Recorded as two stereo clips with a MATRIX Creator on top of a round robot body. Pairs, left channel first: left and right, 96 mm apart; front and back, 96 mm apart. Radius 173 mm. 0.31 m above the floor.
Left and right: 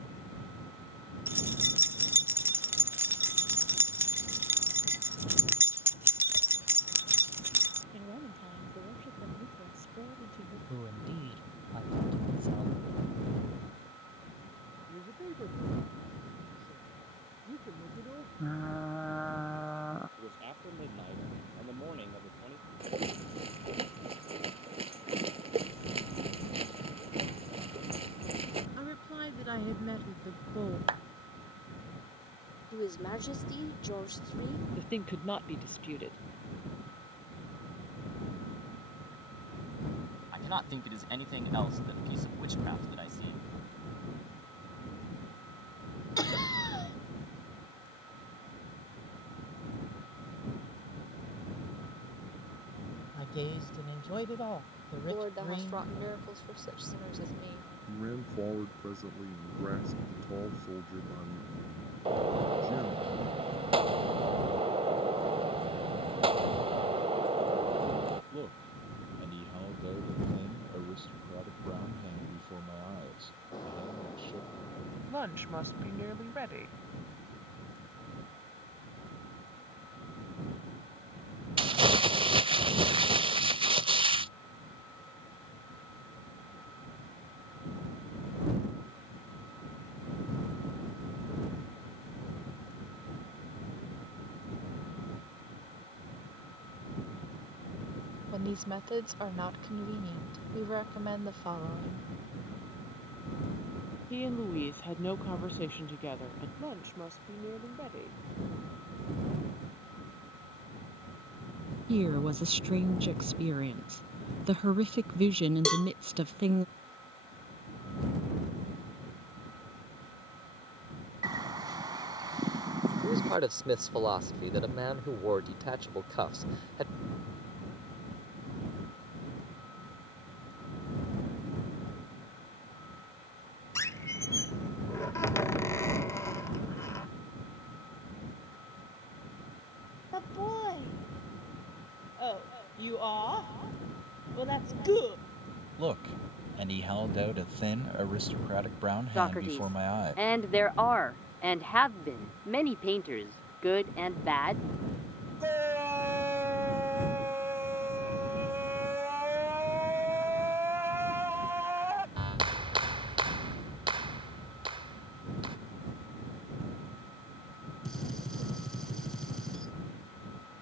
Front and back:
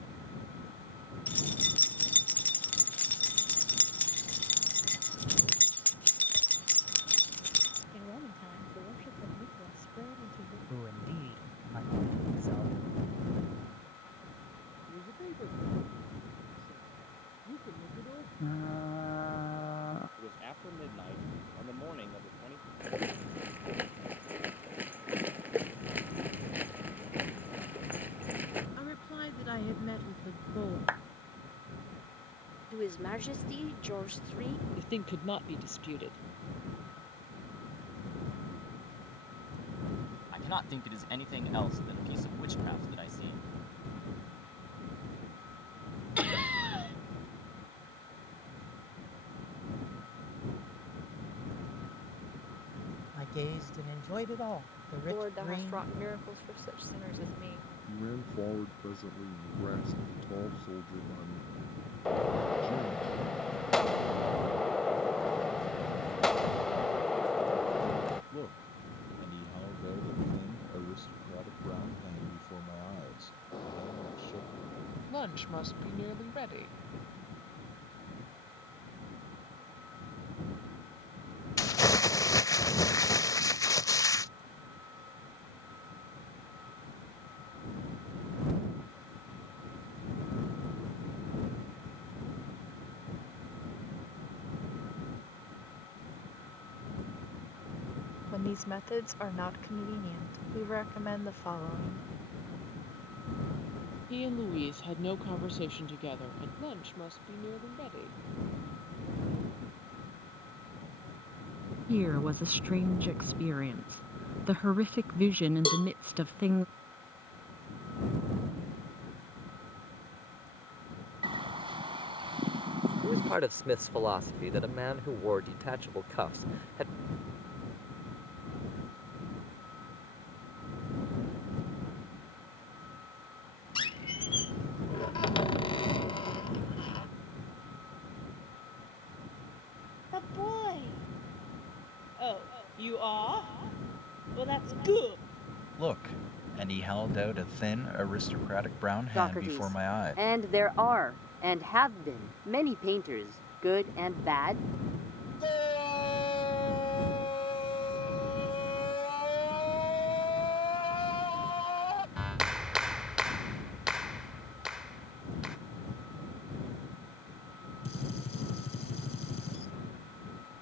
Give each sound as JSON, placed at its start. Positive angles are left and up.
{"t": 1.3, "sound": "keys jangling", "azimuth_deg": -50}
{"t": 7.9, "sound": "a woman speaking", "azimuth_deg": -80}
{"t": 10.7, "sound": "a man speaking", "azimuth_deg": -115}
{"t": 14.9, "sound": "a woman speaking", "azimuth_deg": -40}
{"t": 18.4, "sound": "frying", "azimuth_deg": 10}
{"t": 20.2, "sound": "a man speaking", "azimuth_deg": -80}
{"t": 22.8, "sound": "a rattle", "azimuth_deg": -105}
{"t": 28.8, "sound": "a woman speaking", "azimuth_deg": -45}
{"t": 30.9, "sound": "a clap", "azimuth_deg": -110}
{"t": 32.7, "sound": "a woman speaking", "azimuth_deg": 75}
{"t": 34.8, "sound": "a woman speaking", "azimuth_deg": 15}
{"t": 40.3, "sound": "a man speaking", "azimuth_deg": -45}
{"t": 46.2, "sound": "laughter", "azimuth_deg": 110}
{"t": 53.1, "sound": "a man speaking", "azimuth_deg": 55}
{"t": 55.1, "sound": "a woman speaking", "azimuth_deg": -110}
{"t": 57.9, "sound": "a man speaking", "azimuth_deg": -30}
{"t": 62.0, "sound": "a gunshot", "azimuth_deg": -85}
{"t": 68.3, "sound": "a man speaking", "azimuth_deg": -50}
{"t": 73.5, "sound": "an explosion", "azimuth_deg": 40}
{"t": 75.1, "sound": "a woman speaking", "azimuth_deg": -25}
{"t": 81.6, "sound": "crumpling", "azimuth_deg": -55}
{"t": 98.3, "sound": "a woman speaking", "azimuth_deg": -65}
{"t": 104.1, "sound": "a woman speaking", "azimuth_deg": 20}
{"t": 106.6, "sound": "a woman speaking", "azimuth_deg": -25}
{"t": 111.9, "sound": "a woman speaking", "azimuth_deg": -105}
{"t": 115.7, "sound": "a cowbell", "azimuth_deg": 10}
{"t": 121.2, "sound": "a bird", "azimuth_deg": -140}
{"t": 123.0, "sound": "a man speaking", "azimuth_deg": -115}
{"t": 133.8, "sound": "a squeak", "azimuth_deg": 30}
{"t": 140.1, "sound": "laughter", "azimuth_deg": 45}
{"t": 145.8, "sound": "a man speaking", "azimuth_deg": -80}
{"t": 149.2, "sound": "a man speaking", "azimuth_deg": 150}
{"t": 155.4, "sound": "a shout", "azimuth_deg": -25}
{"t": 162.2, "sound": "a clap", "azimuth_deg": -95}
{"t": 167.8, "sound": "a gunshot", "azimuth_deg": 5}